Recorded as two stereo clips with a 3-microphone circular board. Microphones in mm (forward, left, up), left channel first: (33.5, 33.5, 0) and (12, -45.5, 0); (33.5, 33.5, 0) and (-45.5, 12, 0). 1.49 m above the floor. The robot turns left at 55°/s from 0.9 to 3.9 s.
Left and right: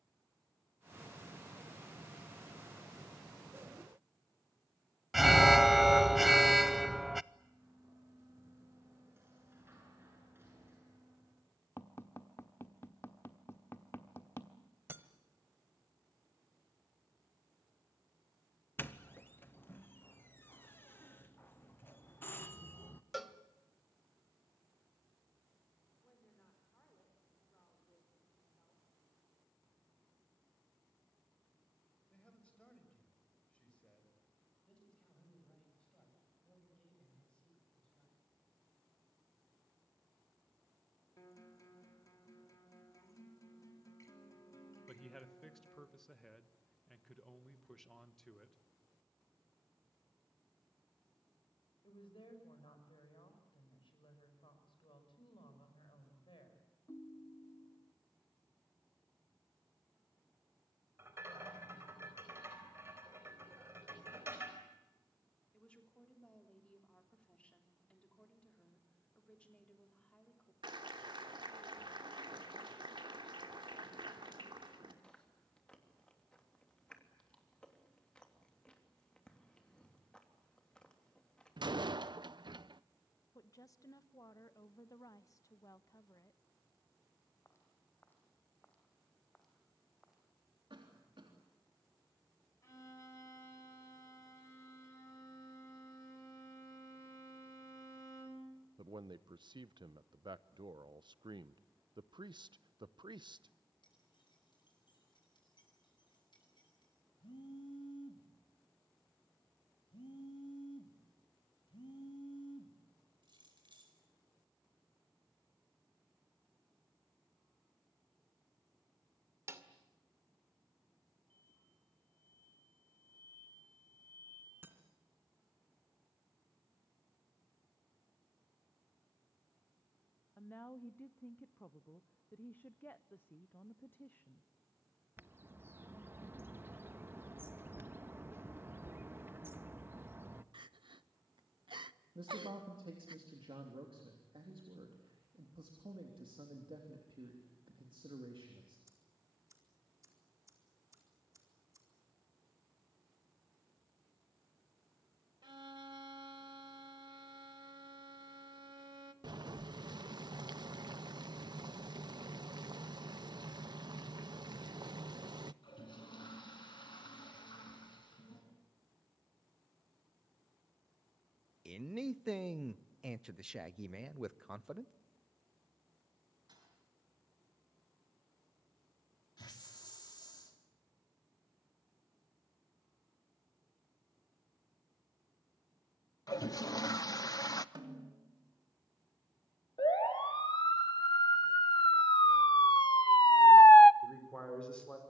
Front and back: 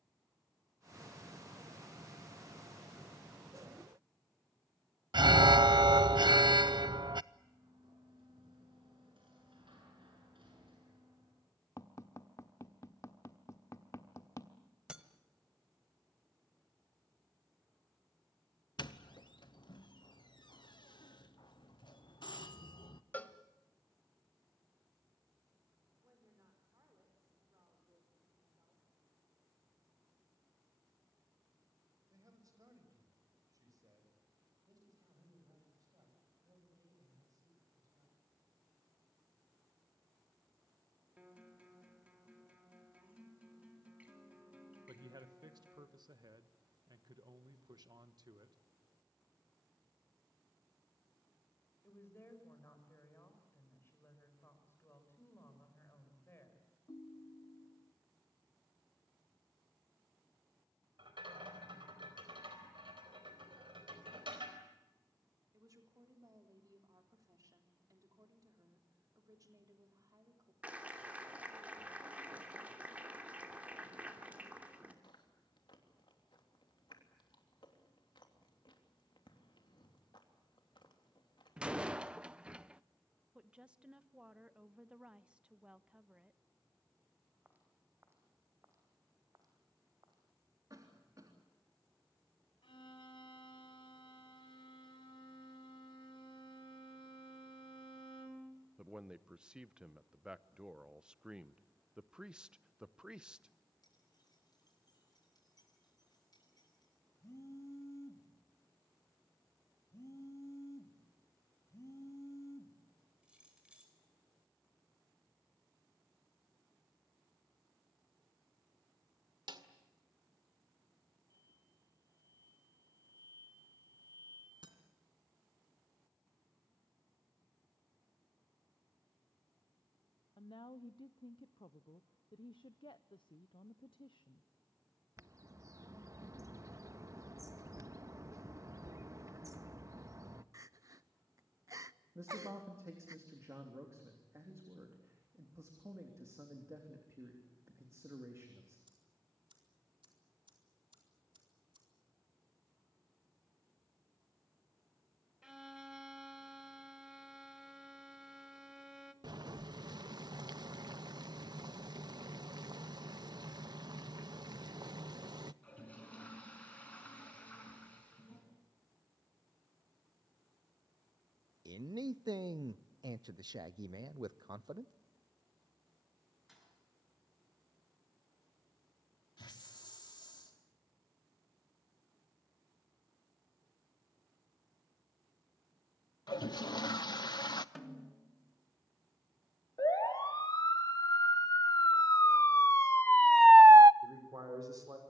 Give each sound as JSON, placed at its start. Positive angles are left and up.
{"t": 5.1, "sound": "an alarm", "azimuth_deg": 165, "distance_m": 0.5}
{"t": 7.3, "sound": "a sliding door", "azimuth_deg": -165, "distance_m": 9.0}
{"t": 11.8, "sound": "tapping", "azimuth_deg": 35, "distance_m": 1.3}
{"t": 14.9, "sound": "breaking glass", "azimuth_deg": -100, "distance_m": 1.4}
{"t": 18.8, "sound": "a doorbell", "azimuth_deg": 10, "distance_m": 1.1}
{"t": 23.1, "sound": "a cowbell", "azimuth_deg": -20, "distance_m": 1.3}
{"t": 26.0, "sound": "a woman speaking", "azimuth_deg": 140, "distance_m": 4.5}
{"t": 32.1, "sound": "a man speaking", "azimuth_deg": 150, "distance_m": 6.5}
{"t": 34.7, "sound": "a man speaking", "azimuth_deg": 150, "distance_m": 9.5}
{"t": 41.2, "sound": "a guitar", "azimuth_deg": 120, "distance_m": 3.5}
{"t": 44.9, "sound": "a man speaking", "azimuth_deg": 160, "distance_m": 1.5}
{"t": 51.8, "sound": "a woman speaking", "azimuth_deg": 75, "distance_m": 5.5}
{"t": 56.9, "sound": "a ringtone", "azimuth_deg": 30, "distance_m": 0.6}
{"t": 61.0, "sound": "a rattle", "azimuth_deg": -165, "distance_m": 4.0}
{"t": 65.5, "sound": "a woman speaking", "azimuth_deg": 150, "distance_m": 3.5}
{"t": 70.6, "sound": "a clap", "azimuth_deg": -90, "distance_m": 2.5}
{"t": 75.0, "sound": "chewing", "azimuth_deg": -5, "distance_m": 3.0}
{"t": 81.6, "sound": "a door slam", "azimuth_deg": -90, "distance_m": 0.5}
{"t": 83.3, "sound": "a woman speaking", "azimuth_deg": 120, "distance_m": 1.1}
{"t": 87.5, "sound": "footsteps", "azimuth_deg": 125, "distance_m": 3.5}
{"t": 90.7, "sound": "a cough", "azimuth_deg": -120, "distance_m": 3.5}
{"t": 92.6, "sound": "a violin", "azimuth_deg": 25, "distance_m": 9.0}
{"t": 98.8, "sound": "a man speaking", "azimuth_deg": -85, "distance_m": 0.8}
{"t": 103.8, "sound": "keys jangling", "azimuth_deg": 50, "distance_m": 9.5}
{"t": 107.2, "sound": "a phone buzzing", "azimuth_deg": 70, "distance_m": 2.5}
{"t": 113.2, "sound": "keys jangling", "azimuth_deg": -85, "distance_m": 5.0}
{"t": 119.5, "sound": "a snare drum", "azimuth_deg": -160, "distance_m": 2.0}
{"t": 121.3, "sound": "an explosion", "azimuth_deg": 145, "distance_m": 9.5}
{"t": 124.6, "sound": "breaking glass", "azimuth_deg": -170, "distance_m": 2.5}
{"t": 130.4, "sound": "a woman speaking", "azimuth_deg": 5, "distance_m": 0.7}
{"t": 135.2, "sound": "a bird", "azimuth_deg": -150, "distance_m": 0.8}
{"t": 140.5, "sound": "crying", "azimuth_deg": -120, "distance_m": 0.6}
{"t": 142.2, "sound": "a man speaking", "azimuth_deg": -110, "distance_m": 3.5}
{"t": 148.9, "sound": "ticking", "azimuth_deg": -155, "distance_m": 4.0}
{"t": 155.4, "sound": "a violin", "azimuth_deg": -80, "distance_m": 1.4}
{"t": 159.2, "sound": "boiling", "azimuth_deg": -135, "distance_m": 0.6}
{"t": 165.6, "sound": "a toilet flushing", "azimuth_deg": 90, "distance_m": 5.0}
{"t": 171.7, "sound": "a man speaking", "azimuth_deg": 175, "distance_m": 0.6}
{"t": 176.5, "sound": "a thud", "azimuth_deg": -75, "distance_m": 6.5}
{"t": 179.4, "sound": "a hiss", "azimuth_deg": 40, "distance_m": 3.0}
{"t": 186.3, "sound": "a toilet flushing", "azimuth_deg": 40, "distance_m": 0.7}
{"t": 187.8, "sound": "a snare drum", "azimuth_deg": -75, "distance_m": 3.0}
{"t": 189.8, "sound": "a siren", "azimuth_deg": 55, "distance_m": 4.0}
{"t": 194.0, "sound": "a man speaking", "azimuth_deg": 150, "distance_m": 5.5}